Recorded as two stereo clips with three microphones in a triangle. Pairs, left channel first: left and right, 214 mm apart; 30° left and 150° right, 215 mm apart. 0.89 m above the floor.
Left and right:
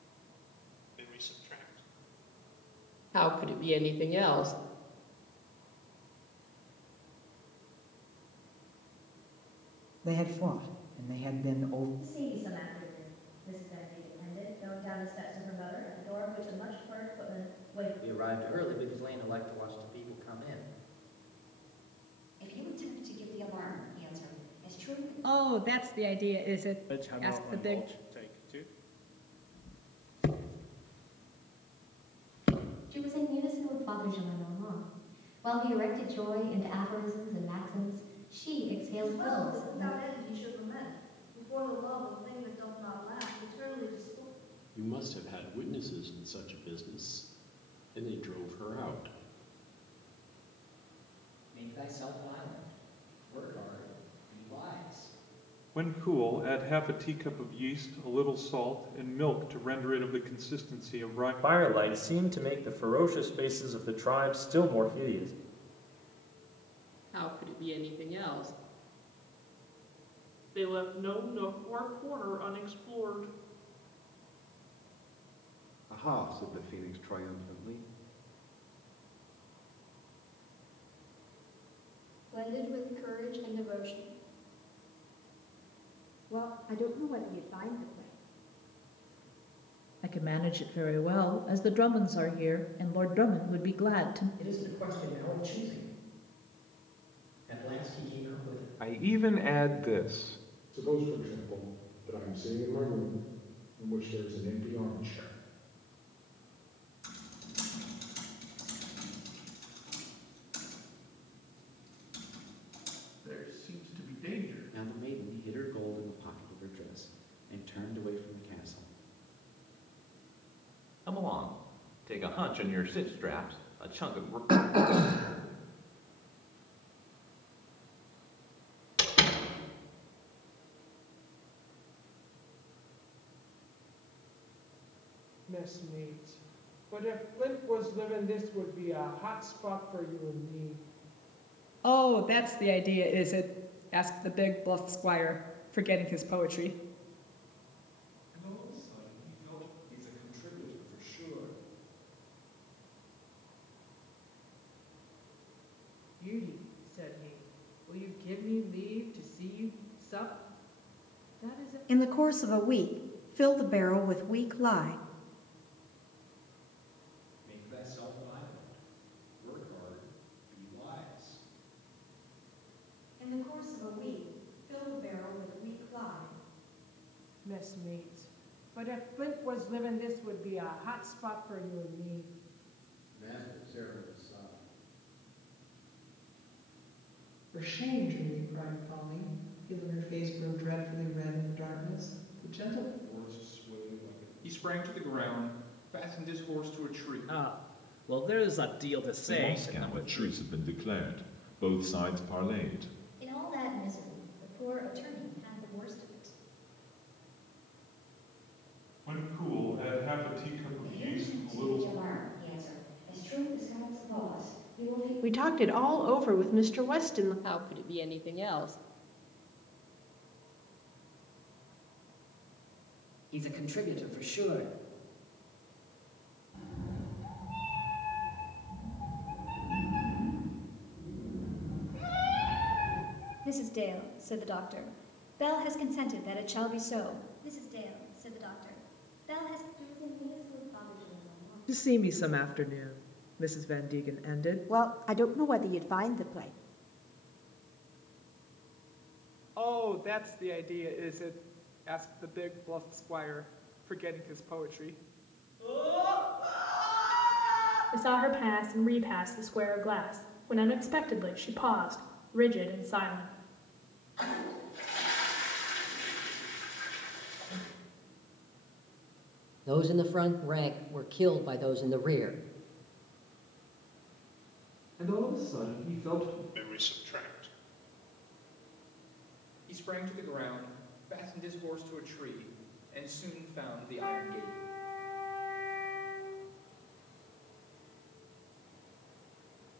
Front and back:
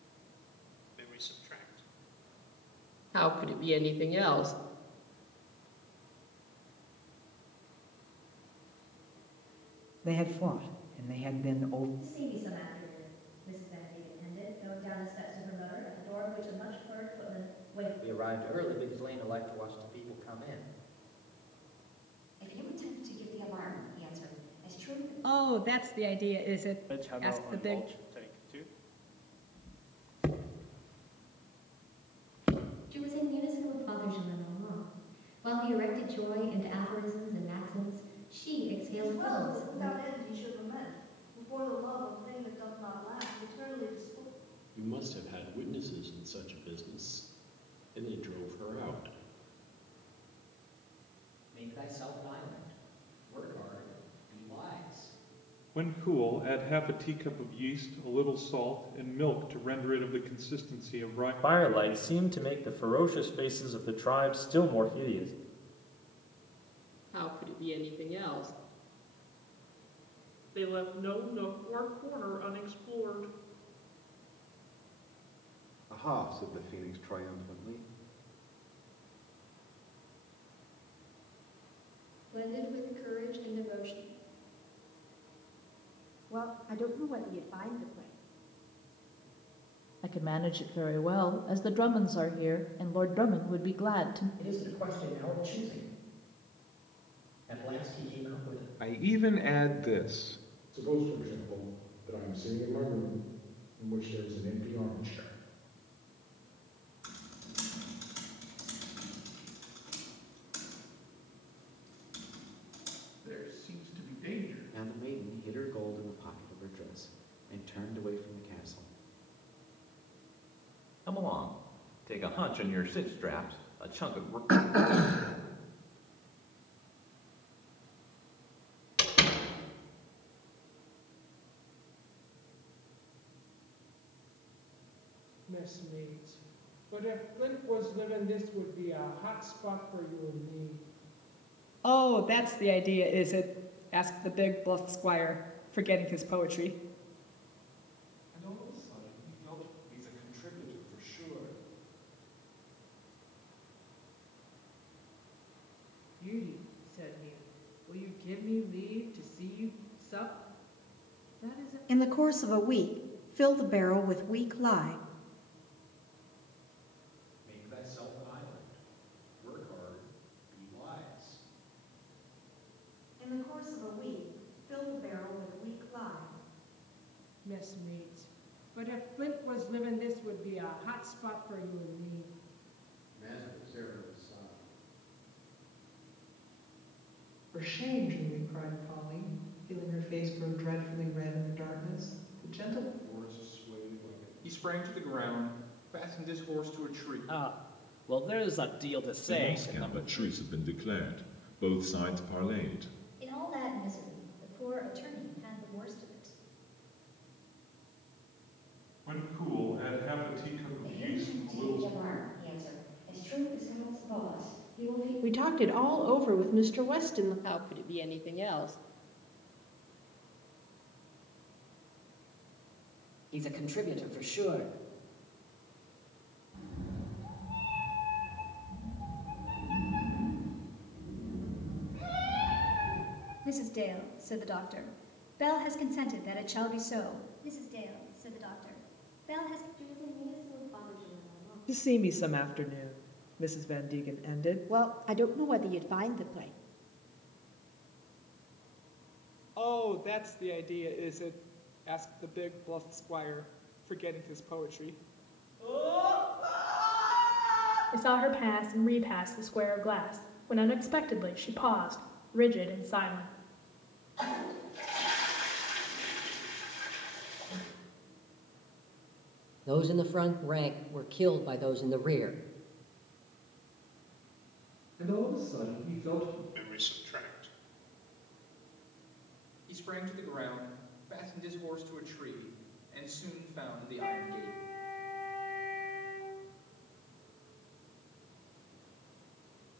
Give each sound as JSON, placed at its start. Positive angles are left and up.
{"t": 1.0, "sound": "a man speaking", "azimuth_deg": 45, "distance_m": 0.8}
{"t": 3.1, "sound": "a woman speaking", "azimuth_deg": 50, "distance_m": 0.9}
{"t": 10.0, "sound": "a man speaking", "azimuth_deg": -80, "distance_m": 0.8}
{"t": 12.0, "sound": "a woman speaking", "azimuth_deg": 155, "distance_m": 5.5}
{"t": 18.0, "sound": "a man speaking", "azimuth_deg": 95, "distance_m": 2.0}
{"t": 22.4, "sound": "a woman speaking", "azimuth_deg": 135, "distance_m": 6.5}
{"t": 25.2, "sound": "a woman speaking", "azimuth_deg": -120, "distance_m": 0.6}
{"t": 26.9, "sound": "hammering", "azimuth_deg": 125, "distance_m": 0.6}
{"t": 32.9, "sound": "a woman speaking", "azimuth_deg": 165, "distance_m": 4.5}
{"t": 39.0, "sound": "a woman speaking", "azimuth_deg": 90, "distance_m": 4.5}
{"t": 43.2, "sound": "a ringtone", "azimuth_deg": 140, "distance_m": 4.5}
{"t": 44.8, "sound": "a man speaking", "azimuth_deg": 155, "distance_m": 1.2}
{"t": 51.5, "sound": "a man speaking", "azimuth_deg": 130, "distance_m": 6.5}
{"t": 55.8, "sound": "a man speaking", "azimuth_deg": 25, "distance_m": 0.7}
{"t": 61.4, "sound": "a man speaking", "azimuth_deg": -25, "distance_m": 0.9}
{"t": 67.1, "sound": "a woman speaking", "azimuth_deg": 60, "distance_m": 1.5}
{"t": 70.5, "sound": "a woman speaking", "azimuth_deg": -175, "distance_m": 1.9}
{"t": 75.9, "sound": "a man speaking", "azimuth_deg": 95, "distance_m": 1.5}
{"t": 82.3, "sound": "a woman speaking", "azimuth_deg": 165, "distance_m": 3.0}
{"t": 86.3, "sound": "a woman speaking", "azimuth_deg": 115, "distance_m": 1.2}
{"t": 90.0, "sound": "a woman speaking", "azimuth_deg": 90, "distance_m": 0.5}
{"t": 94.4, "sound": "a man speaking", "azimuth_deg": 95, "distance_m": 4.0}
{"t": 98.8, "sound": "a man speaking", "azimuth_deg": 10, "distance_m": 0.6}
{"t": 100.7, "sound": "a man speaking", "azimuth_deg": 145, "distance_m": 3.0}
{"t": 107.0, "sound": "typing on a keyboard", "azimuth_deg": 135, "distance_m": 4.5}
{"t": 113.2, "sound": "a man speaking", "azimuth_deg": 170, "distance_m": 5.5}
{"t": 114.7, "sound": "a man speaking", "azimuth_deg": 100, "distance_m": 2.0}
{"t": 121.1, "sound": "a man speaking", "azimuth_deg": -25, "distance_m": 0.9}
{"t": 124.5, "sound": "throat clearing", "azimuth_deg": -155, "distance_m": 1.1}
{"t": 129.0, "sound": "a door slam", "azimuth_deg": 65, "distance_m": 1.2}
{"t": 135.5, "sound": "a woman speaking", "azimuth_deg": -175, "distance_m": 2.5}
{"t": 141.8, "sound": "a woman speaking", "azimuth_deg": 65, "distance_m": 0.5}
{"t": 148.3, "sound": "a man speaking", "azimuth_deg": 95, "distance_m": 5.0}
{"t": 149.9, "sound": "a man speaking", "azimuth_deg": 115, "distance_m": 5.5}
{"t": 156.2, "sound": "a woman speaking", "azimuth_deg": 60, "distance_m": 1.3}
{"t": 161.9, "sound": "a woman speaking", "azimuth_deg": 55, "distance_m": 0.6}
{"t": 167.4, "sound": "a man speaking", "azimuth_deg": 110, "distance_m": 6.5}
{"t": 173.2, "sound": "a woman speaking", "azimuth_deg": 130, "distance_m": 5.5}
{"t": 177.4, "sound": "a woman speaking", "azimuth_deg": -170, "distance_m": 1.3}
{"t": 183.1, "sound": "a man speaking", "azimuth_deg": 125, "distance_m": 6.0}
{"t": 187.5, "sound": "a woman speaking", "azimuth_deg": 125, "distance_m": 6.0}
{"t": 192.9, "sound": "a man speaking", "azimuth_deg": 130, "distance_m": 6.5}
{"t": 194.4, "sound": "a man speaking", "azimuth_deg": 140, "distance_m": 1.5}
{"t": 197.3, "sound": "a man speaking", "azimuth_deg": 90, "distance_m": 0.7}
{"t": 199.3, "sound": "a man speaking", "azimuth_deg": 45, "distance_m": 1.0}
{"t": 203.2, "sound": "a woman speaking", "azimuth_deg": 120, "distance_m": 5.5}
{"t": 209.1, "sound": "a man speaking", "azimuth_deg": 140, "distance_m": 5.5}
{"t": 210.8, "sound": "a woman speaking", "azimuth_deg": 95, "distance_m": 5.0}
{"t": 215.2, "sound": "a woman speaking", "azimuth_deg": -175, "distance_m": 0.8}
{"t": 217.4, "sound": "a woman speaking", "azimuth_deg": 50, "distance_m": 0.5}
{"t": 223.3, "sound": "a man speaking", "azimuth_deg": 95, "distance_m": 1.9}
{"t": 226.5, "sound": "a cat meowing", "azimuth_deg": 150, "distance_m": 2.5}
{"t": 233.4, "sound": "a woman speaking", "azimuth_deg": 45, "distance_m": 1.0}
{"t": 237.4, "sound": "a woman speaking", "azimuth_deg": 75, "distance_m": 2.5}
{"t": 239.8, "sound": "a woman speaking", "azimuth_deg": 115, "distance_m": 2.5}
{"t": 241.7, "sound": "a woman speaking", "azimuth_deg": 80, "distance_m": 0.5}
{"t": 244.7, "sound": "a woman speaking", "azimuth_deg": 165, "distance_m": 0.6}
{"t": 249.6, "sound": "a woman speaking", "azimuth_deg": -15, "distance_m": 0.6}
{"t": 255.6, "sound": "a scream", "azimuth_deg": 95, "distance_m": 6.5}
{"t": 257.9, "sound": "a woman speaking", "azimuth_deg": -25, "distance_m": 0.8}
{"t": 264.2, "sound": "a toilet flushing", "azimuth_deg": 85, "distance_m": 1.9}
{"t": 269.7, "sound": "a man speaking", "azimuth_deg": -125, "distance_m": 0.6}
{"t": 275.0, "sound": "a man speaking", "azimuth_deg": 180, "distance_m": 2.5}
{"t": 276.6, "sound": "a man speaking", "azimuth_deg": 150, "distance_m": 1.7}
{"t": 279.7, "sound": "a man speaking", "azimuth_deg": 140, "distance_m": 2.5}
{"t": 284.0, "sound": "a flute", "azimuth_deg": 75, "distance_m": 1.3}